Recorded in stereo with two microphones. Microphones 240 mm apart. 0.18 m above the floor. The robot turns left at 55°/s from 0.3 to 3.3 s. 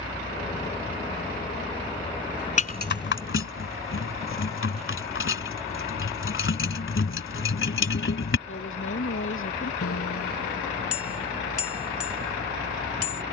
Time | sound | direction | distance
2.6 | a rattle | 30° left (ahead or behind) | ?
8.5 | a woman speaking | 60° left (ahead or behind) | ?
9.8 | a bicycle bell | 70° left (ahead or behind) | ?